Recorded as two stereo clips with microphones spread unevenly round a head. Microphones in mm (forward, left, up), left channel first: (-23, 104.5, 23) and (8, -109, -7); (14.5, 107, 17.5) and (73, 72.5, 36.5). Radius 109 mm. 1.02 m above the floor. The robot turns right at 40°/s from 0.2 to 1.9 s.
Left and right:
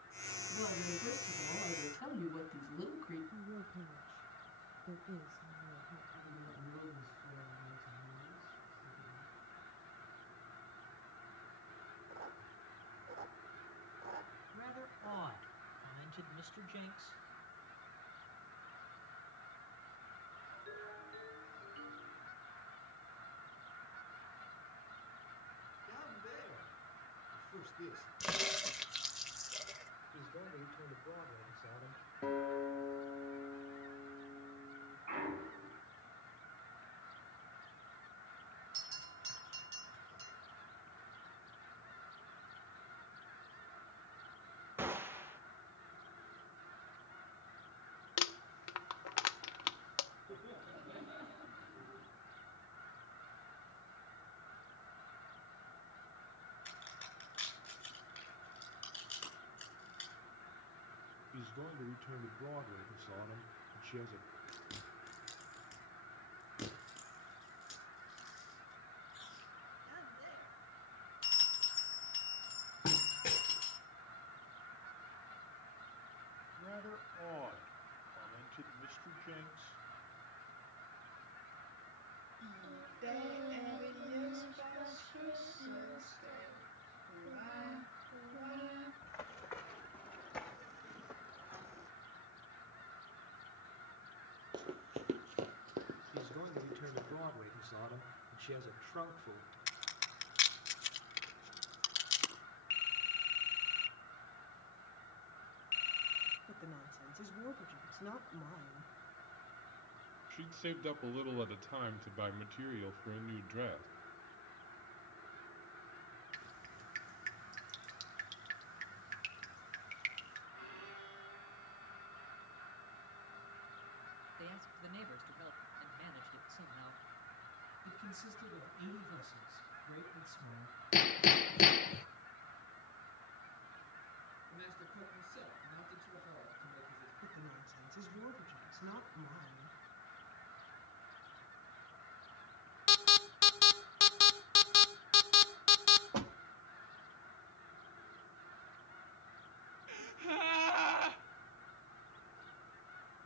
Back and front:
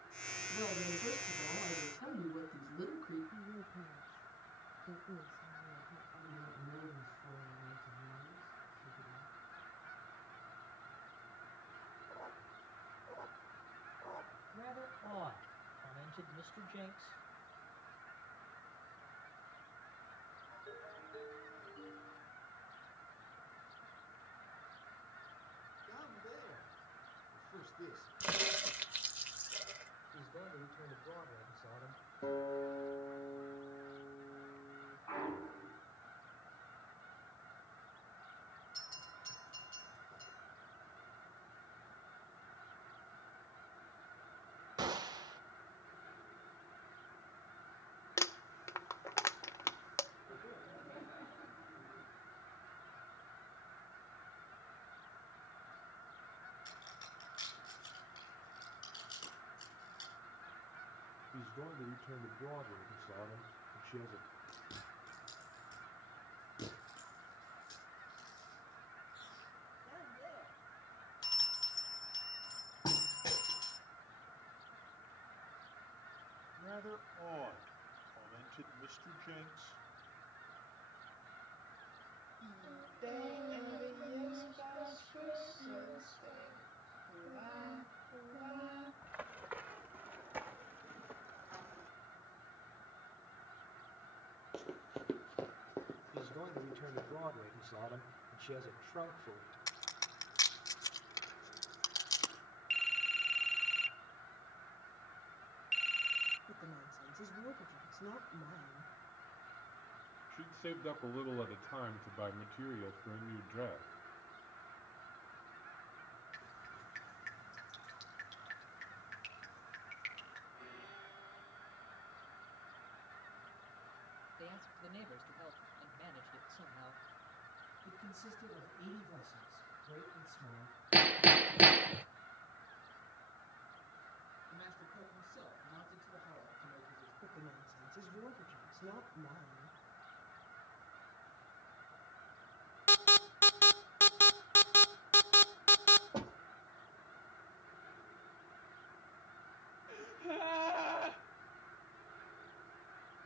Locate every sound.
0.5 s a woman speaking: 120° left, 7.5 m; by 3.2 s 175° left, 7.5 m
3.3 s a woman speaking: 120° right, 1.1 m
6.1 s a woman speaking: 110° right, 8.5 m
12.1 s a squeak: 130° right, 1.2 m
14.5 s a man speaking: 70° right, 2.5 m
20.5 s a ringtone: 135° right, 7 m
25.9 s a man speaking: 160° left, 3.5 m
28.2 s a crack: 15° left, 1.0 m
30.1 s a man speaking: 160° left, 2.5 m
32.2 s a guitar: 175° right, 2 m
35.1 s a clunk: 135° right, 9 m
38.7 s a bell: 125° right, 6 m
44.8 s a gunshot: 5° right, 0.6 m
48.2 s crumpling: 100° left, 0.8 m
50.3 s laughter: 145° right, 3 m
56.6 s a crack: straight behind, 9.5 m
61.3 s a man speaking: 135° right, 2.5 m
64.5 s chewing: 170° right, 10 m
69.8 s a man speaking: 105° right, 3 m
71.2 s a bell: 150° left, 2.5 m
76.6 s a man speaking: straight ahead, 2.5 m
82.4 s singing: 45° right, 1.4 m
89.0 s running footsteps: 25° left, 3 m; by 91.9 s 5° right, 1.8 m
94.5 s running footsteps: 20° right, 1.0 m; by 97.1 s 140° right, 2.5 m
96.1 s a man speaking: 50° right, 3 m
99.7 s a crack: 135° left, 1.4 m
102.7 s a phone ringing: 60° left, 0.8 m
106.5 s a woman speaking: straight behind, 1.8 m
110.3 s a man speaking: 135° right, 1.4 m
116.3 s dripping: 125° right, 1.5 m
120.5 s a violin: 75° right, 3.5 m
124.4 s a man speaking: 50° right, 1.7 m
127.8 s a man speaking: 100° right, 7.5 m
130.9 s hammering: 45° left, 0.8 m
134.5 s a man speaking: 130° right, 10 m
137.2 s a woman speaking: 80° right, 5 m
142.9 s an alarm: 85° left, 0.7 m
146.1 s a door slam: 55° right, 0.9 m
149.9 s a gasp: 90° right, 1.0 m